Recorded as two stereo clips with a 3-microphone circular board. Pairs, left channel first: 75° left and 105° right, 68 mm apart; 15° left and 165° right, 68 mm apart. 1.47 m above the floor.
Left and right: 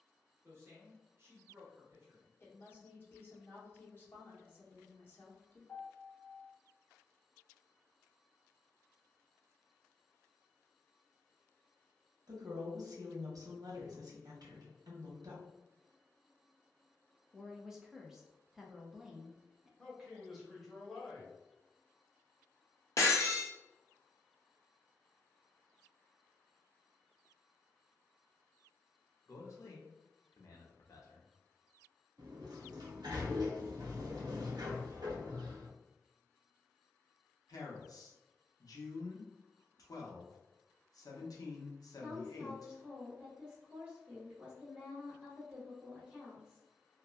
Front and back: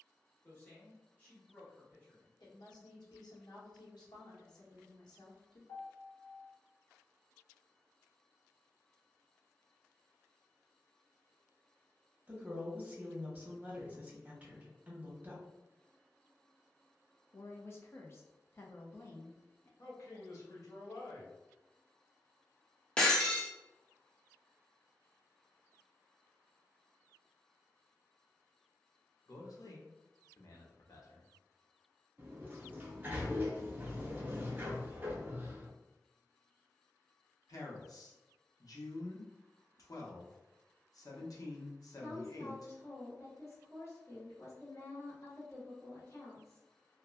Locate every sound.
0.4 s a man speaking: 50° right, 1.4 m
2.4 s a woman speaking: 15° left, 0.9 m
5.7 s a piano: 10° left, 0.9 m
12.3 s a woman speaking: 95° right, 1.1 m
17.3 s a woman speaking: 20° right, 0.6 m
19.8 s a man speaking: 20° right, 1.4 m
23.0 s breaking glass: 85° left, 0.7 m
29.3 s a man speaking: 40° left, 0.8 m
32.2 s a sliding door: 105° right, 0.7 m
37.5 s a man speaking: 45° left, 0.8 m
42.0 s a woman speaking: 30° right, 1.3 m